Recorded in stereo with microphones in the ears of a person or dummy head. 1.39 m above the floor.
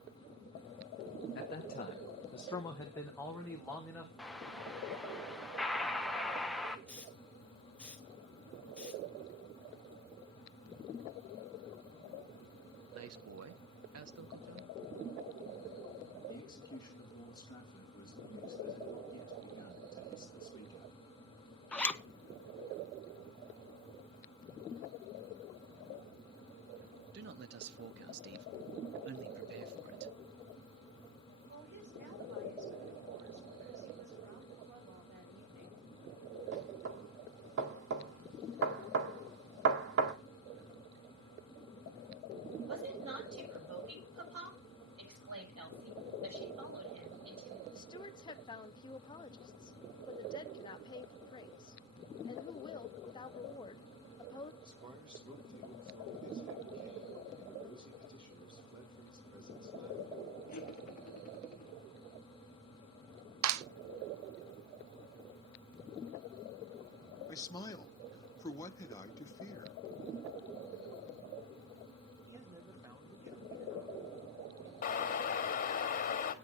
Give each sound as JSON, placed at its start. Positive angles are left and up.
{"t": 1.4, "sound": "a man speaking", "side_deg": 60, "distance_m": 0.9}
{"t": 4.2, "sound": "an explosion", "side_deg": 5, "distance_m": 1.0}
{"t": 6.9, "sound": "a hiss", "side_deg": 15, "distance_m": 0.8}
{"t": 12.9, "sound": "a man speaking", "side_deg": -75, "distance_m": 1.0}
{"t": 16.3, "sound": "a man speaking", "side_deg": 25, "distance_m": 2.5}
{"t": 21.7, "sound": "a zipper", "side_deg": 10, "distance_m": 0.6}
{"t": 27.1, "sound": "a man speaking", "side_deg": -55, "distance_m": 0.9}
{"t": 31.5, "sound": "a woman speaking", "side_deg": -60, "distance_m": 4.5}
{"t": 36.5, "sound": "knocking", "side_deg": -70, "distance_m": 1.8}
{"t": 42.6, "sound": "a woman speaking", "side_deg": -90, "distance_m": 7.5}
{"t": 47.7, "sound": "a woman speaking", "side_deg": 30, "distance_m": 0.7}
{"t": 54.6, "sound": "a man speaking", "side_deg": -20, "distance_m": 2.5}
{"t": 60.5, "sound": "cutlery clinking", "side_deg": 45, "distance_m": 1.4}
{"t": 63.4, "sound": "a clap", "side_deg": -80, "distance_m": 0.5}
{"t": 67.3, "sound": "a man speaking", "side_deg": 20, "distance_m": 1.0}
{"t": 72.3, "sound": "a man speaking", "side_deg": -10, "distance_m": 1.5}
{"t": 74.8, "sound": "an explosion", "side_deg": 45, "distance_m": 1.3}